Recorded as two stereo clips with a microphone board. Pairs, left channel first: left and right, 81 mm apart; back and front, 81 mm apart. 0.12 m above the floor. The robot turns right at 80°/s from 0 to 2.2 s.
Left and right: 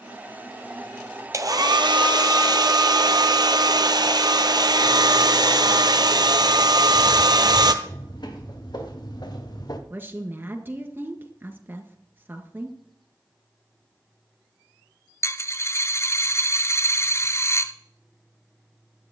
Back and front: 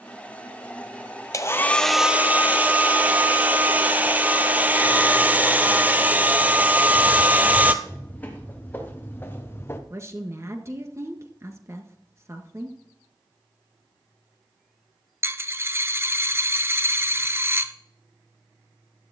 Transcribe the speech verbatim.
Was she mad, do you think? Asked Beth softly.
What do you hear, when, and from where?
1.3 s a hair dryer: 135° right, 0.9 m; by 7.7 s 65° right, 0.9 m
7.8 s footsteps: 110° left, 3.5 m; by 9.8 s 125° left, 1.9 m
9.9 s a woman speaking: 35° right, 1.8 m
15.2 s a dropped coin: 50° left, 0.6 m